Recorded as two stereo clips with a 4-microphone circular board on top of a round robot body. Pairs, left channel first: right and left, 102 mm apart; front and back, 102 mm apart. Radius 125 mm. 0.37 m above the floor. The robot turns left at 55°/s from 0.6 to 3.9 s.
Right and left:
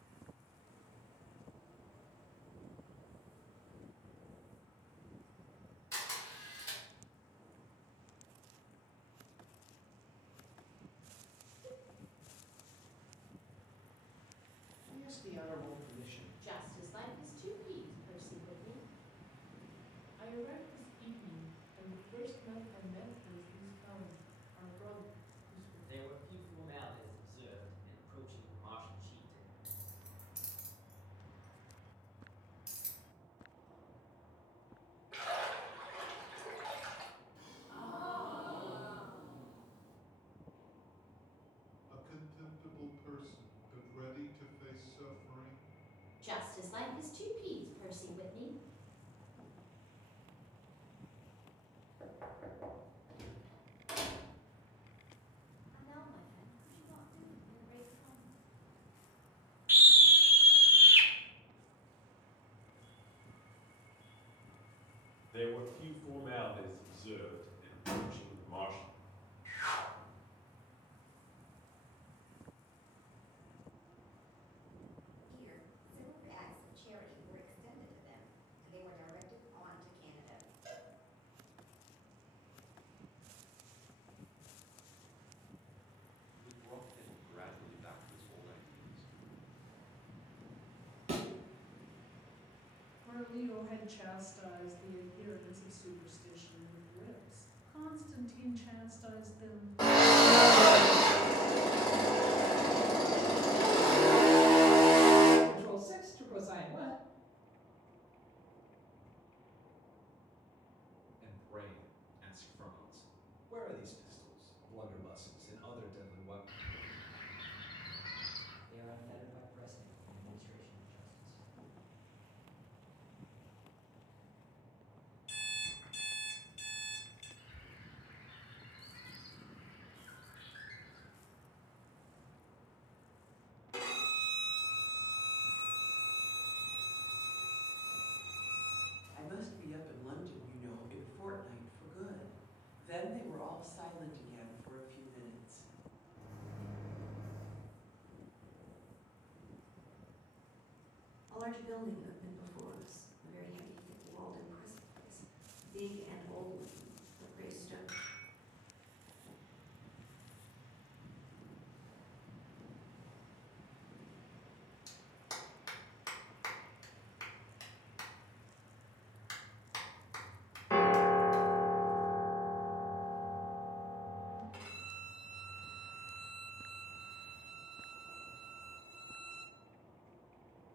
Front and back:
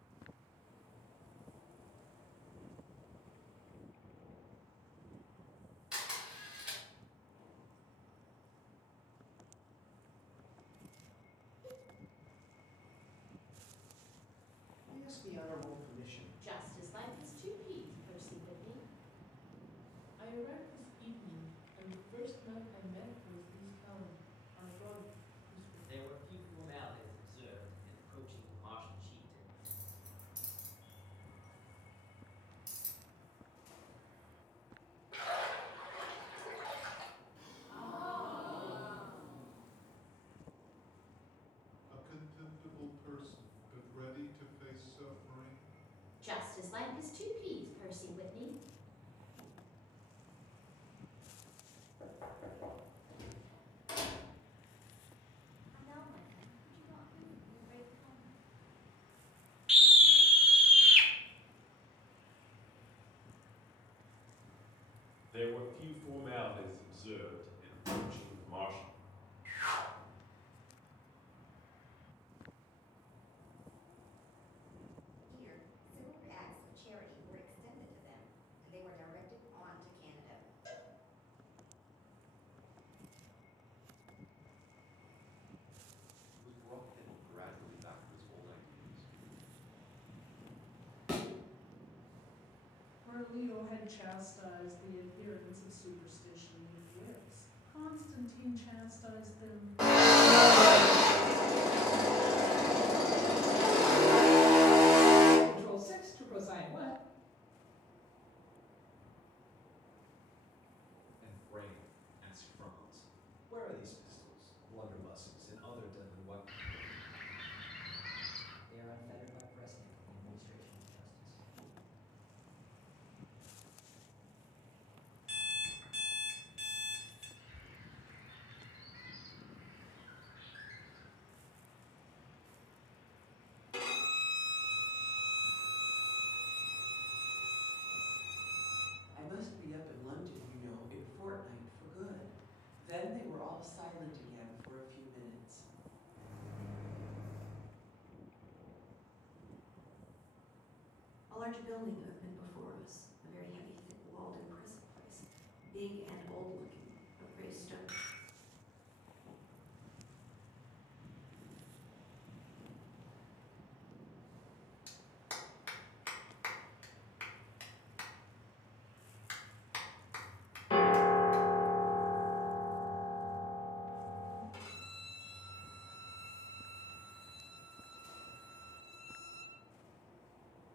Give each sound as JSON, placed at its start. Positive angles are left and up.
{"t": 5.9, "sound": "a camera shutter", "azimuth_deg": -105, "distance_m": 1.6}
{"t": 11.6, "sound": "a cowbell", "azimuth_deg": 60, "distance_m": 0.9}
{"t": 14.9, "sound": "a man speaking", "azimuth_deg": 40, "distance_m": 0.9}
{"t": 16.4, "sound": "a woman speaking", "azimuth_deg": -60, "distance_m": 1.5}
{"t": 20.2, "sound": "a woman speaking", "azimuth_deg": 10, "distance_m": 1.5}
{"t": 25.9, "sound": "a man speaking", "azimuth_deg": 110, "distance_m": 1.2}
{"t": 29.6, "sound": "keys jangling", "azimuth_deg": 170, "distance_m": 0.8}
{"t": 35.1, "sound": "a splash", "azimuth_deg": 0, "distance_m": 1.3}
{"t": 37.4, "sound": "a gasp", "azimuth_deg": -70, "distance_m": 2.0}
{"t": 41.9, "sound": "a man speaking", "azimuth_deg": -65, "distance_m": 1.9}
{"t": 46.2, "sound": "a woman speaking", "azimuth_deg": -80, "distance_m": 1.4}
{"t": 52.0, "sound": "knocking", "azimuth_deg": 5, "distance_m": 0.9}
{"t": 55.7, "sound": "a woman speaking", "azimuth_deg": -65, "distance_m": 1.7}
{"t": 59.7, "sound": "a scream", "azimuth_deg": 105, "distance_m": 0.8}
{"t": 65.3, "sound": "a man speaking", "azimuth_deg": -90, "distance_m": 1.5}
{"t": 67.8, "sound": "a door slam", "azimuth_deg": -165, "distance_m": 1.0}
{"t": 69.5, "sound": "a whoosh", "azimuth_deg": -125, "distance_m": 0.9}
{"t": 75.3, "sound": "a woman speaking", "azimuth_deg": 65, "distance_m": 1.6}
{"t": 80.7, "sound": "a cowbell", "azimuth_deg": 40, "distance_m": 2.0}
{"t": 86.4, "sound": "a man speaking", "azimuth_deg": -170, "distance_m": 0.9}
{"t": 91.1, "sound": "a thud", "azimuth_deg": 90, "distance_m": 1.0}
{"t": 93.0, "sound": "a woman speaking", "azimuth_deg": 5, "distance_m": 1.1}
{"t": 99.8, "sound": "a drill", "azimuth_deg": -100, "distance_m": 1.5}
{"t": 105.5, "sound": "a woman speaking", "azimuth_deg": 75, "distance_m": 0.9}
{"t": 111.2, "sound": "a man speaking", "azimuth_deg": 25, "distance_m": 1.8}
{"t": 116.5, "sound": "a bird", "azimuth_deg": -85, "distance_m": 0.6}
{"t": 118.7, "sound": "a man speaking", "azimuth_deg": 20, "distance_m": 1.5}
{"t": 125.3, "sound": "an alarm clock", "azimuth_deg": -95, "distance_m": 1.1}
{"t": 127.4, "sound": "a bird", "azimuth_deg": -120, "distance_m": 1.0}
{"t": 133.7, "sound": "a violin", "azimuth_deg": -35, "distance_m": 1.5}
{"t": 139.2, "sound": "a woman speaking", "azimuth_deg": -145, "distance_m": 1.0}
{"t": 146.1, "sound": "a microwave", "azimuth_deg": -95, "distance_m": 1.1}
{"t": 151.3, "sound": "a woman speaking", "azimuth_deg": 70, "distance_m": 1.9}
{"t": 157.9, "sound": "a rattle", "azimuth_deg": -125, "distance_m": 1.2}
{"t": 164.9, "sound": "a clap", "azimuth_deg": -65, "distance_m": 0.9}
{"t": 170.7, "sound": "a piano", "azimuth_deg": -30, "distance_m": 0.7}
{"t": 174.5, "sound": "a violin", "azimuth_deg": 25, "distance_m": 1.0}